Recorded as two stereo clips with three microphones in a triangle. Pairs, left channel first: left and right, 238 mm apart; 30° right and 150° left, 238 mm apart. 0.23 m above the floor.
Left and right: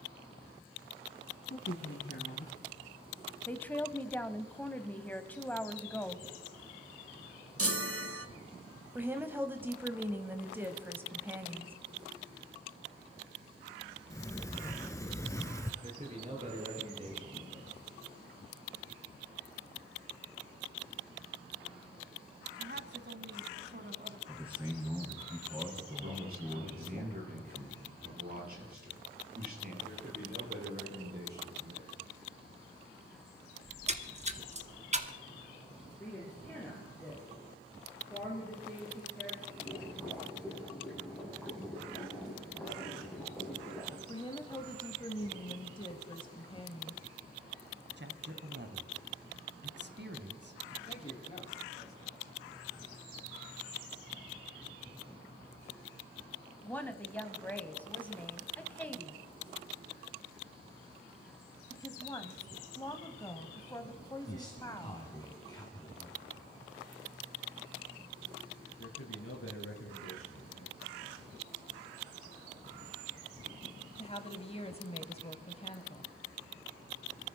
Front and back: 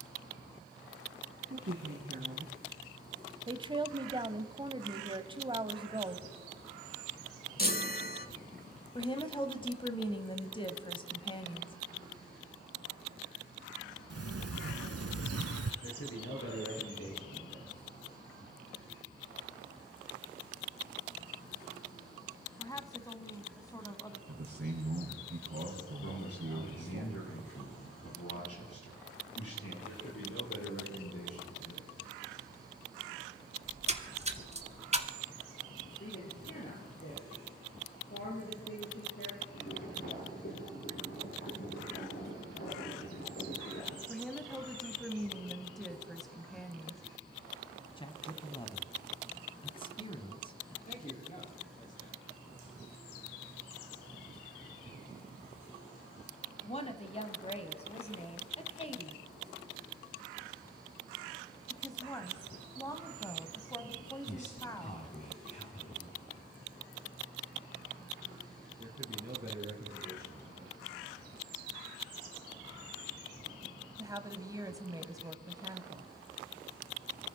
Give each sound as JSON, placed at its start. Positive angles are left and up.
{"t": 1.5, "sound": "a woman speaking", "azimuth_deg": 120, "distance_m": 2.0}
{"t": 3.5, "sound": "a woman speaking", "azimuth_deg": 160, "distance_m": 0.9}
{"t": 7.6, "sound": "a chime", "azimuth_deg": -80, "distance_m": 1.0}
{"t": 8.9, "sound": "a woman speaking", "azimuth_deg": -25, "distance_m": 1.1}
{"t": 14.1, "sound": "a sliding door", "azimuth_deg": 165, "distance_m": 0.7}
{"t": 15.8, "sound": "a man speaking", "azimuth_deg": -30, "distance_m": 4.5}
{"t": 22.6, "sound": "a woman speaking", "azimuth_deg": -100, "distance_m": 1.3}
{"t": 24.3, "sound": "a man speaking", "azimuth_deg": -170, "distance_m": 4.0}
{"t": 26.0, "sound": "a man speaking", "azimuth_deg": -40, "distance_m": 6.0}
{"t": 29.8, "sound": "a man speaking", "azimuth_deg": -45, "distance_m": 6.0}
{"t": 33.6, "sound": "a splash", "azimuth_deg": -145, "distance_m": 1.0}
{"t": 36.0, "sound": "a man speaking", "azimuth_deg": 10, "distance_m": 4.0}
{"t": 39.5, "sound": "boiling", "azimuth_deg": 0, "distance_m": 7.5}
{"t": 44.1, "sound": "a woman speaking", "azimuth_deg": 55, "distance_m": 1.0}
{"t": 48.0, "sound": "a man speaking", "azimuth_deg": -95, "distance_m": 1.3}
{"t": 50.9, "sound": "a man speaking", "azimuth_deg": 25, "distance_m": 4.5}
{"t": 56.6, "sound": "a woman speaking", "azimuth_deg": 10, "distance_m": 1.3}
{"t": 61.7, "sound": "a woman speaking", "azimuth_deg": 30, "distance_m": 1.4}
{"t": 64.3, "sound": "a man speaking", "azimuth_deg": 20, "distance_m": 1.9}
{"t": 68.8, "sound": "a man speaking", "azimuth_deg": 80, "distance_m": 3.5}
{"t": 74.0, "sound": "a woman speaking", "azimuth_deg": 95, "distance_m": 1.1}